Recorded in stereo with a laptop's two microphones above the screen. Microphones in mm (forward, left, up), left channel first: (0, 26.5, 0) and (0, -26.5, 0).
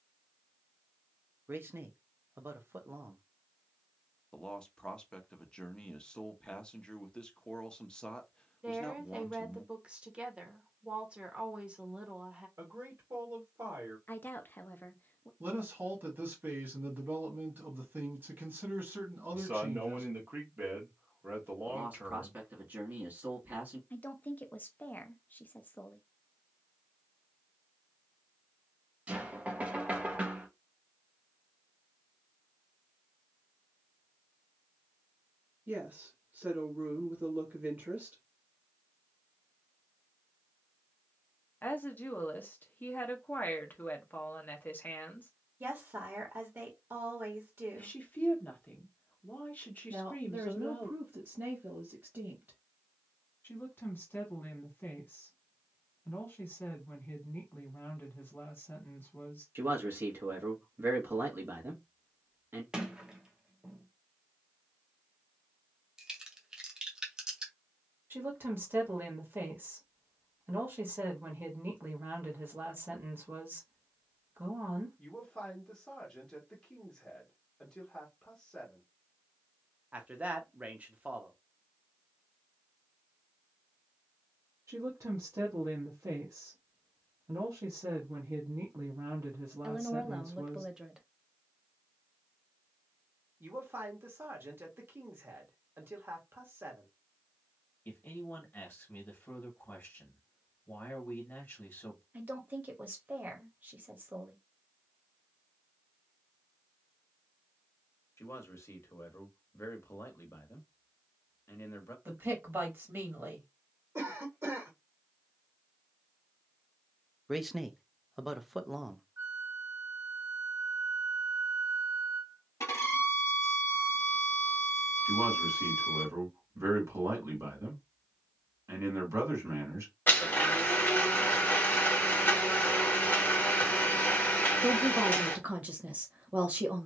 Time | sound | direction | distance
1.5 | a man speaking | 45° right (ahead or behind) | 0.6 m
4.3 | a man speaking | 15° left (ahead or behind) | 0.8 m
8.6 | a woman speaking | 25° right (ahead or behind) | 1.1 m
12.6 | a man speaking | 60° right (ahead or behind) | 1.6 m
14.1 | a woman speaking | 40° left (ahead or behind) | 0.7 m
15.4 | a man speaking | 35° right (ahead or behind) | 1.4 m
19.3 | a man speaking | 45° right (ahead or behind) | 1.4 m
21.7 | a man speaking | 35° right (ahead or behind) | 1.7 m
23.9 | a woman speaking | 30° left (ahead or behind) | 0.7 m
29.1 | knocking | 30° right (ahead or behind) | 0.7 m
35.7 | a woman speaking | 35° right (ahead or behind) | 1.1 m
41.6 | a woman speaking | 35° left (ahead or behind) | 0.7 m
45.6 | a woman speaking | 50° right (ahead or behind) | 1.5 m
47.7 | a woman speaking | 30° left (ahead or behind) | 1.1 m
49.9 | a woman speaking | 35° right (ahead or behind) | 1.5 m
53.4 | a woman speaking | 45° left (ahead or behind) | 1.3 m
59.5 | a man speaking | 50° right (ahead or behind) | 1.3 m
62.7 | a sliding door | 15° right (ahead or behind) | 0.6 m
66.0 | a crack | 15° right (ahead or behind) | 0.7 m
68.1 | a woman speaking | 45° right (ahead or behind) | 1.5 m
75.0 | a man speaking | 15° left (ahead or behind) | 1.0 m
79.9 | a man speaking | 30° right (ahead or behind) | 0.6 m
84.7 | a woman speaking | 70° right (ahead or behind) | 0.8 m
89.6 | a woman speaking | 15° right (ahead or behind) | 0.5 m
93.4 | a man speaking | 50° right (ahead or behind) | 1.4 m
97.8 | a man speaking | 35° left (ahead or behind) | 1.2 m
102.1 | a woman speaking | 35° right (ahead or behind) | 0.9 m
108.2 | a man speaking | 60° left (ahead or behind) | 1.0 m
112.0 | a man speaking | 45° right (ahead or behind) | 1.9 m
114.0 | a cough | 55° right (ahead or behind) | 1.7 m
117.3 | a man speaking | 5° right (ahead or behind) | 0.5 m
119.2 | a flute | 45° right (ahead or behind) | 2.0 m
122.6 | a violin | 65° left (ahead or behind) | 1.0 m
125.0 | a man speaking | 65° right (ahead or behind) | 1.8 m
130.1 | a blender | 40° left (ahead or behind) | 1.2 m
134.6 | a woman speaking | 30° right (ahead or behind) | 1.3 m